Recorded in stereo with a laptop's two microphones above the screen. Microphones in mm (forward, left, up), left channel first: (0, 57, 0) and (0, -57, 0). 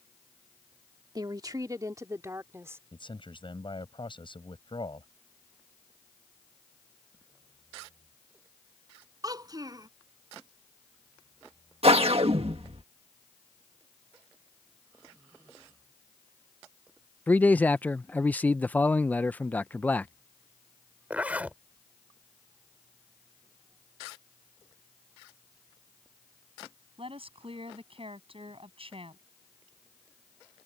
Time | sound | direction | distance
1.1 | a woman speaking | 35° right (ahead or behind) | ?
2.9 | a man speaking | 50° left (ahead or behind) | ?
9.2 | a child speaking | 35° right (ahead or behind) | ?
11.8 | a whoosh | 60° right (ahead or behind) | ?
17.3 | a man speaking | 15° left (ahead or behind) | ?
21.1 | a zipper | 10° right (ahead or behind) | ?
27.0 | a woman speaking | 55° right (ahead or behind) | ?